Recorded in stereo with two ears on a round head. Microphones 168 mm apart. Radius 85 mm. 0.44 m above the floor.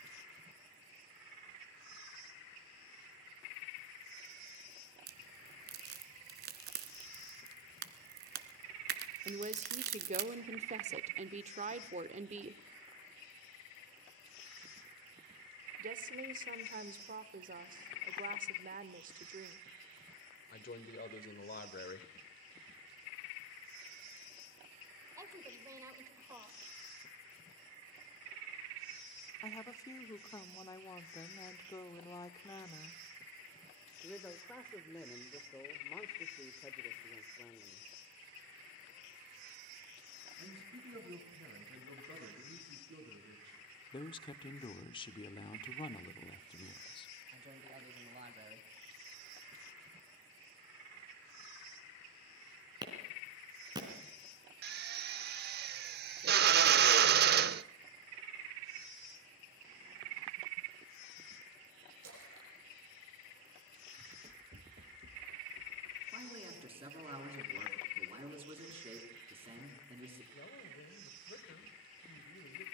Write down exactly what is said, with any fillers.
And was he to go and confess it, and be tried for it, and be... Destiny sometimes proffers us a glass of madness to drink. I joined the others in the library. Everybody ran out into the hall. I have a few who come when I want them and go in like manner. With a class of men in Bristol monstrously prejudiced against Branley. And speaking of your parent and your brother, Demetrius Fyodorovich, those kept indoors should be allowed to run a little after meals. I joined the others in the library. Finally, after several hours of work, the wireless was in shape to send and receive.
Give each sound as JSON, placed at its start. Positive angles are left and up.
{"t": 5.1, "sound": "a crack", "side_deg": -55, "distance_m": 1.4}
{"t": 9.2, "sound": "a woman speaking", "side_deg": -35, "distance_m": 0.9}
{"t": 15.8, "sound": "a woman speaking", "side_deg": -45, "distance_m": 1.2}
{"t": 20.5, "sound": "a man speaking", "side_deg": 50, "distance_m": 1.7}
{"t": 25.2, "sound": "a woman speaking", "side_deg": -15, "distance_m": 2.0}
{"t": 29.4, "sound": "a woman speaking", "side_deg": 20, "distance_m": 0.8}
{"t": 34.0, "sound": "a man speaking", "side_deg": 5, "distance_m": 1.0}
{"t": 40.4, "sound": "a man speaking", "side_deg": -60, "distance_m": 7.0}
{"t": 43.9, "sound": "a man speaking", "side_deg": 25, "distance_m": 1.0}
{"t": 47.3, "sound": "a man speaking", "side_deg": -35, "distance_m": 2.5}
{"t": 52.8, "sound": "a clap", "side_deg": -25, "distance_m": 4.0}
{"t": 54.6, "sound": "a drill", "side_deg": -55, "distance_m": 0.7}
{"t": 62.0, "sound": "a splash", "side_deg": -75, "distance_m": 5.0}
{"t": 64.0, "sound": "running footsteps", "side_deg": -25, "distance_m": 2.5}
{"t": 66.1, "sound": "a man speaking", "side_deg": -30, "distance_m": 5.5}
{"t": 70.3, "sound": "a man speaking", "side_deg": 60, "distance_m": 2.5}